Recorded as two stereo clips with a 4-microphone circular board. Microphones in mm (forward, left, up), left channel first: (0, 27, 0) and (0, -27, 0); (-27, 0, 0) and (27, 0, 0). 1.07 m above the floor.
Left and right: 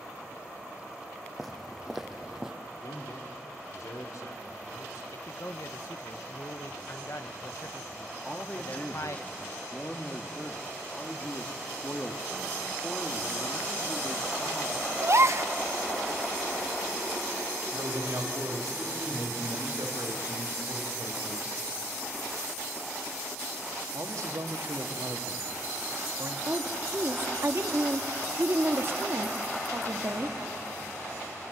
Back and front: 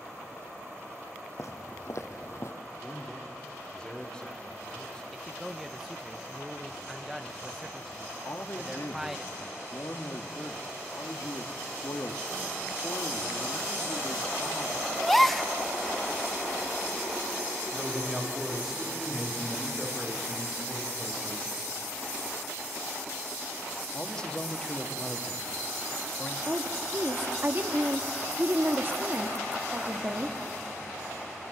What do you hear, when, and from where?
1.4 s footsteps: 175° left, 2.5 m; by 2.5 s 170° right, 1.9 m
2.8 s a man speaking: 105° left, 2.5 m
5.1 s a man speaking: 85° left, 1.0 m
8.2 s a man speaking: 155° left, 1.6 m
15.0 s a gasp: 95° right, 0.6 m
17.7 s a man speaking: 80° right, 2.5 m
23.9 s a man speaking: 105° right, 1.6 m
26.5 s a woman speaking: 50° right, 1.5 m